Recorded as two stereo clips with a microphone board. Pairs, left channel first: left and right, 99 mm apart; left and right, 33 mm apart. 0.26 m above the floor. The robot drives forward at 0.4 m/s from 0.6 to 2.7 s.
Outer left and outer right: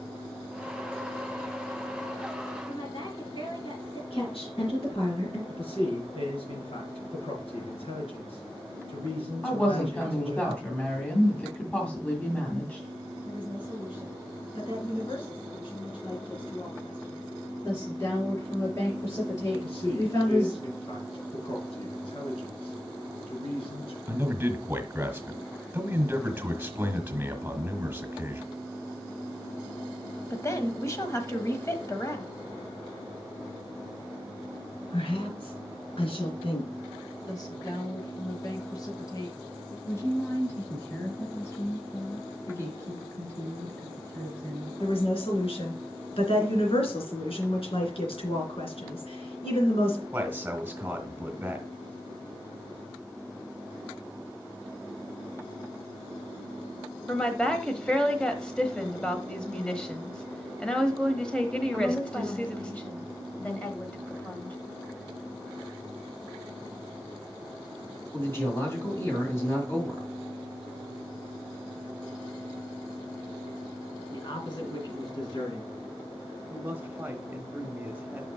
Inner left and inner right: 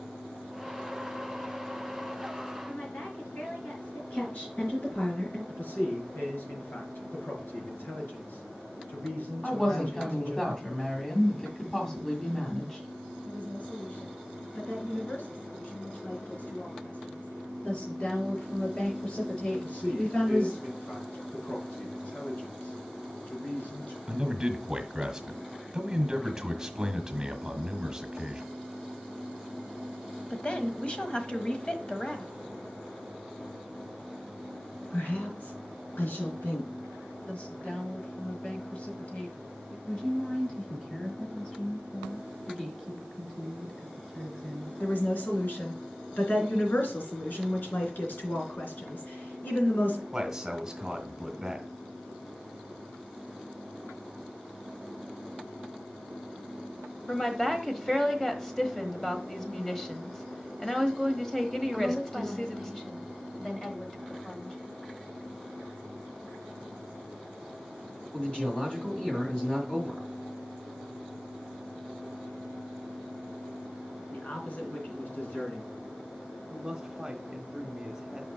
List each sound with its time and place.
2.7 s a woman speaking: 55° left (ahead or behind), 4 m
4.1 s a woman speaking: 70° left (ahead or behind), 4 m
5.5 s a man speaking: 75° left (ahead or behind), 3.5 m
9.4 s a woman speaking: 15° left (ahead or behind), 2 m
13.3 s a woman speaking: 60° left (ahead or behind), 4 m
17.6 s a woman speaking: 45° left (ahead or behind), 3 m
19.5 s a man speaking: 70° left (ahead or behind), 4 m
24.1 s a man speaking: 20° right (ahead or behind), 1.4 m
30.3 s a woman speaking: 30° left (ahead or behind), 1.2 m
34.9 s a woman speaking: 65° left (ahead or behind), 3 m
37.3 s a woman speaking: 40° left (ahead or behind), 1.8 m
39.9 s a woman speaking: 25° left (ahead or behind), 3.5 m
44.8 s a woman speaking: 70° left (ahead or behind), 3 m
50.1 s a man speaking: 20° right (ahead or behind), 1.7 m
57.1 s a woman speaking: 10° left (ahead or behind), 1.3 m
61.7 s a woman speaking: 15° left (ahead or behind), 1.6 m
68.1 s a man speaking: 25° left (ahead or behind), 2 m
74.1 s a man speaking: 50° left (ahead or behind), 3.5 m
76.5 s a man speaking: 20° right (ahead or behind), 1.0 m